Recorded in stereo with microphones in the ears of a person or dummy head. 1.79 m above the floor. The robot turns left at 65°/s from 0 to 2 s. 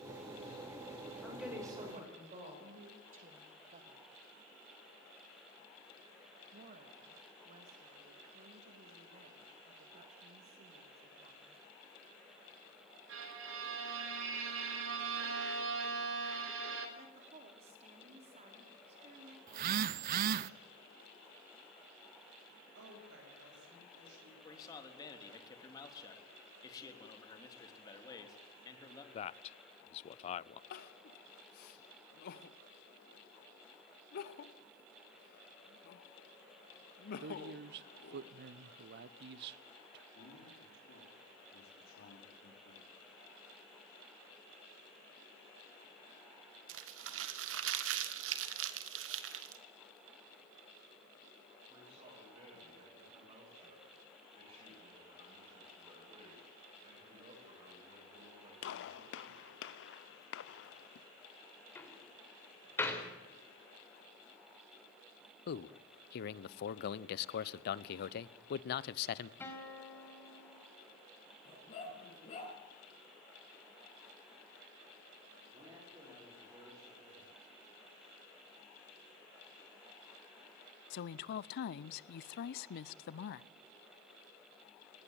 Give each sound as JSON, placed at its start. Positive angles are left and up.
{"t": 1.2, "sound": "a woman speaking", "azimuth_deg": 10, "distance_m": 8.5}
{"t": 2.6, "sound": "a woman speaking", "side_deg": -40, "distance_m": 2.0}
{"t": 6.5, "sound": "a woman speaking", "side_deg": -40, "distance_m": 2.0}
{"t": 13.1, "sound": "a violin", "side_deg": -75, "distance_m": 3.5}
{"t": 17.0, "sound": "a woman speaking", "side_deg": -40, "distance_m": 4.5}
{"t": 19.5, "sound": "a phone buzzing", "side_deg": -50, "distance_m": 0.5}
{"t": 22.8, "sound": "a woman speaking", "side_deg": -70, "distance_m": 10.0}
{"t": 24.4, "sound": "a man speaking", "side_deg": 25, "distance_m": 3.5}
{"t": 29.1, "sound": "a man speaking", "side_deg": 40, "distance_m": 0.5}
{"t": 30.7, "sound": "crying", "side_deg": 55, "distance_m": 1.5}
{"t": 37.2, "sound": "a man speaking", "side_deg": -60, "distance_m": 1.0}
{"t": 40.1, "sound": "a man speaking", "side_deg": 65, "distance_m": 5.0}
{"t": 46.7, "sound": "crumpling", "side_deg": -75, "distance_m": 1.6}
{"t": 51.7, "sound": "a man speaking", "side_deg": -30, "distance_m": 9.0}
{"t": 58.6, "sound": "a gunshot", "side_deg": 70, "distance_m": 0.8}
{"t": 61.8, "sound": "a door slam", "side_deg": 15, "distance_m": 4.0}
{"t": 65.5, "sound": "a man speaking", "side_deg": 60, "distance_m": 0.9}
{"t": 69.4, "sound": "a guitar", "side_deg": 15, "distance_m": 3.5}
{"t": 71.5, "sound": "a dog barking", "side_deg": 35, "distance_m": 8.0}
{"t": 75.5, "sound": "a man speaking", "side_deg": -20, "distance_m": 6.5}
{"t": 80.9, "sound": "a woman speaking", "side_deg": 60, "distance_m": 0.7}